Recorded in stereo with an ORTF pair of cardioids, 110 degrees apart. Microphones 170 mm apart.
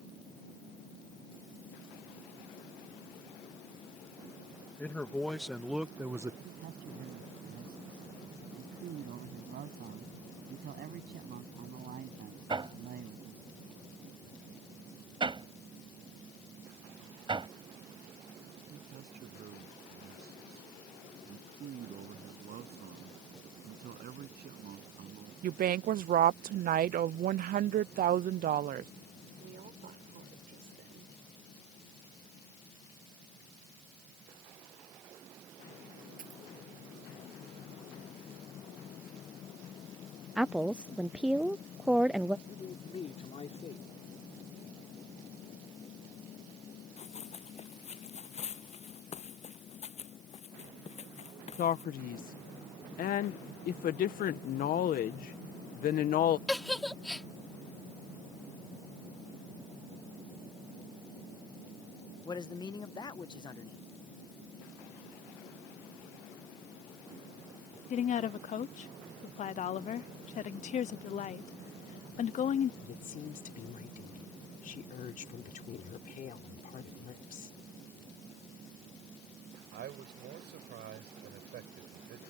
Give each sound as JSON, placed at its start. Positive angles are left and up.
{"t": 4.8, "sound": "a man speaking", "azimuth_deg": 10}
{"t": 6.4, "sound": "a man speaking", "azimuth_deg": -60}
{"t": 12.5, "sound": "hammering", "azimuth_deg": -25}
{"t": 18.7, "sound": "a man speaking", "azimuth_deg": -60}
{"t": 25.4, "sound": "a woman speaking", "azimuth_deg": -55}
{"t": 29.4, "sound": "a woman speaking", "azimuth_deg": -50}
{"t": 36.2, "sound": "a dropped coin", "azimuth_deg": -50}
{"t": 40.4, "sound": "a woman speaking", "azimuth_deg": -5}
{"t": 42.5, "sound": "a man speaking", "azimuth_deg": 35}
{"t": 47.0, "sound": "running footsteps", "azimuth_deg": 40}
{"t": 51.6, "sound": "a man speaking", "azimuth_deg": 55}
{"t": 56.5, "sound": "a giggle", "azimuth_deg": 0}
{"t": 62.2, "sound": "a man speaking", "azimuth_deg": 25}
{"t": 67.9, "sound": "a woman speaking", "azimuth_deg": 45}
{"t": 72.8, "sound": "a woman speaking", "azimuth_deg": 50}
{"t": 79.7, "sound": "a man speaking", "azimuth_deg": -65}